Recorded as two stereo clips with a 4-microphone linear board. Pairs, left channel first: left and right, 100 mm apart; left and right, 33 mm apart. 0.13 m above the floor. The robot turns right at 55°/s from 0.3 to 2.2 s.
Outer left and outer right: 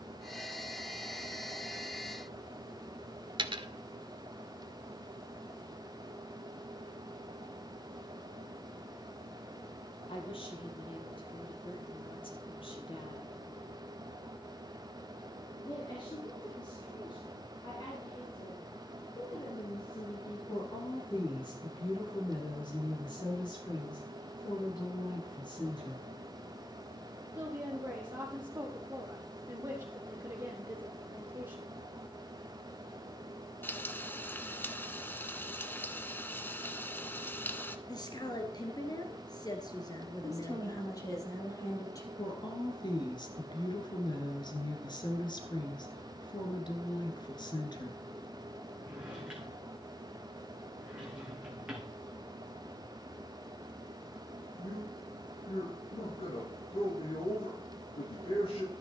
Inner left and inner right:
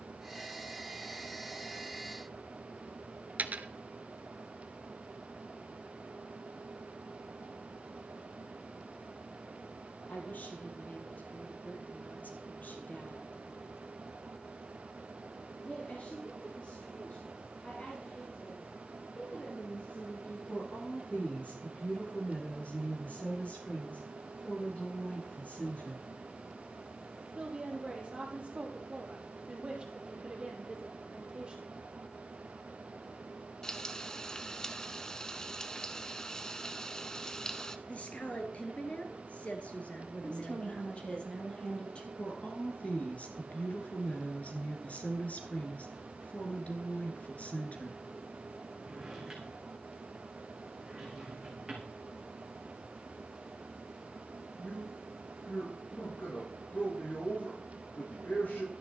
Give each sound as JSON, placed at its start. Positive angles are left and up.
{"t": 3.4, "sound": "a dropped coin", "side_deg": -55, "distance_m": 0.6}
{"t": 10.1, "sound": "a woman speaking", "side_deg": 60, "distance_m": 3.5}
{"t": 15.6, "sound": "a woman speaking", "side_deg": 50, "distance_m": 2.5}
{"t": 20.5, "sound": "a woman speaking", "side_deg": 50, "distance_m": 8.5}
{"t": 27.4, "sound": "a woman speaking", "side_deg": -25, "distance_m": 5.0}
{"t": 33.6, "sound": "frying", "side_deg": 20, "distance_m": 0.7}
{"t": 37.9, "sound": "a woman speaking", "side_deg": 40, "distance_m": 2.0}
{"t": 40.2, "sound": "a woman speaking", "side_deg": 35, "distance_m": 4.0}
{"t": 42.2, "sound": "a woman speaking", "side_deg": 45, "distance_m": 1.8}
{"t": 48.8, "sound": "a drawer", "side_deg": -10, "distance_m": 4.0}
{"t": 54.6, "sound": "a man speaking", "side_deg": 80, "distance_m": 5.5}